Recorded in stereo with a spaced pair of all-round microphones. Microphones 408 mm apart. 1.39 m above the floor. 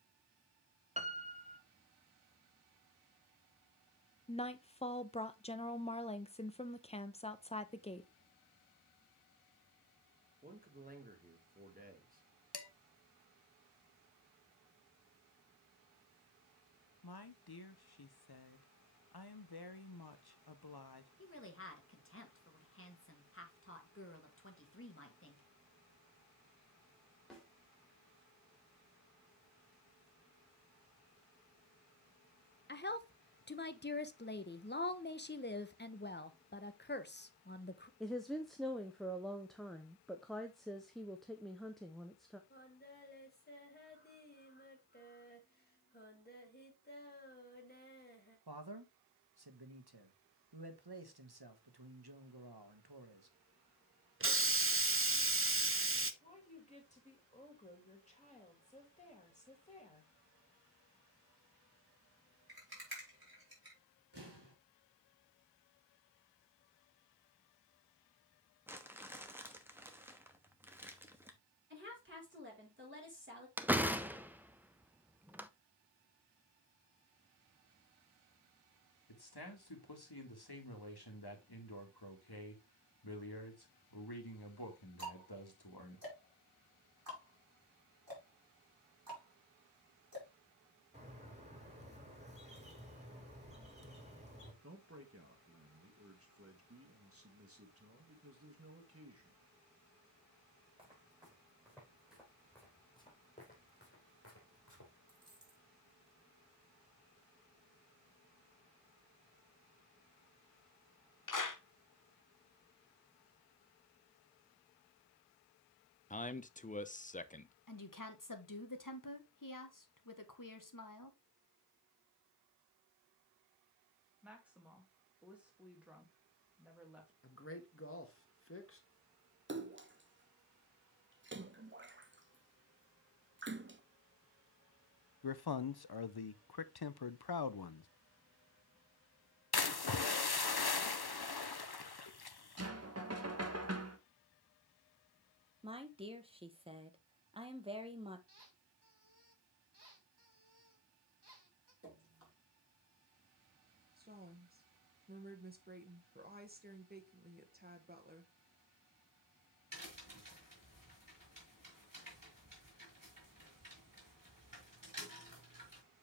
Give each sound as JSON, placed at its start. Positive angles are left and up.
{"t": 1.0, "sound": "a piano", "side_deg": -15, "distance_m": 0.7}
{"t": 4.3, "sound": "a woman speaking", "side_deg": 15, "distance_m": 0.7}
{"t": 10.4, "sound": "a man speaking", "side_deg": -20, "distance_m": 1.9}
{"t": 12.5, "sound": "dishes clattering", "side_deg": 65, "distance_m": 1.0}
{"t": 17.0, "sound": "a woman speaking", "side_deg": 60, "distance_m": 0.9}
{"t": 21.2, "sound": "a woman speaking", "side_deg": 30, "distance_m": 1.8}
{"t": 27.3, "sound": "a snare drum", "side_deg": 0, "distance_m": 3.0}
{"t": 32.7, "sound": "a woman speaking", "side_deg": 25, "distance_m": 0.7}
{"t": 38.0, "sound": "a woman speaking", "side_deg": 0, "distance_m": 0.7}
{"t": 42.5, "sound": "singing", "side_deg": 20, "distance_m": 2.0}
{"t": 48.5, "sound": "a man speaking", "side_deg": -65, "distance_m": 1.3}
{"t": 54.2, "sound": "a hiss", "side_deg": -30, "distance_m": 0.6}
{"t": 56.2, "sound": "a woman speaking", "side_deg": 15, "distance_m": 2.5}
{"t": 62.5, "sound": "a rattle", "side_deg": -60, "distance_m": 4.0}
{"t": 64.1, "sound": "an explosion", "side_deg": -65, "distance_m": 4.0}
{"t": 68.7, "sound": "crumpling", "side_deg": -5, "distance_m": 1.0}
{"t": 71.7, "sound": "a woman speaking", "side_deg": -25, "distance_m": 4.5}
{"t": 73.6, "sound": "a door slam", "side_deg": -5, "distance_m": 0.6}
{"t": 79.1, "sound": "a man speaking", "side_deg": 60, "distance_m": 2.0}
{"t": 85.0, "sound": "ticking", "side_deg": -55, "distance_m": 4.0}
{"t": 90.9, "sound": "a bird", "side_deg": -15, "distance_m": 2.0}
{"t": 94.6, "sound": "a man speaking", "side_deg": -35, "distance_m": 1.3}
{"t": 100.8, "sound": "footsteps", "side_deg": -10, "distance_m": 4.5}
{"t": 105.1, "sound": "a dropped coin", "side_deg": -55, "distance_m": 2.5}
{"t": 111.3, "sound": "a clap", "side_deg": 45, "distance_m": 0.8}
{"t": 116.1, "sound": "a man speaking", "side_deg": 20, "distance_m": 0.5}
{"t": 117.7, "sound": "a woman speaking", "side_deg": 50, "distance_m": 1.2}
{"t": 124.2, "sound": "a woman speaking", "side_deg": -5, "distance_m": 2.5}
{"t": 127.2, "sound": "a man speaking", "side_deg": 30, "distance_m": 1.6}
{"t": 129.5, "sound": "a splash", "side_deg": -30, "distance_m": 0.5}
{"t": 135.2, "sound": "a man speaking", "side_deg": 60, "distance_m": 0.6}
{"t": 139.5, "sound": "a splash", "side_deg": 60, "distance_m": 0.7}
{"t": 142.6, "sound": "knocking", "side_deg": -35, "distance_m": 1.0}
{"t": 145.6, "sound": "a woman speaking", "side_deg": -15, "distance_m": 1.1}
{"t": 148.3, "sound": "a squeak", "side_deg": -65, "distance_m": 1.6}
{"t": 151.8, "sound": "dripping", "side_deg": -30, "distance_m": 4.0}
{"t": 154.0, "sound": "a woman speaking", "side_deg": -20, "distance_m": 1.2}
{"t": 159.7, "sound": "a crack", "side_deg": -50, "distance_m": 5.0}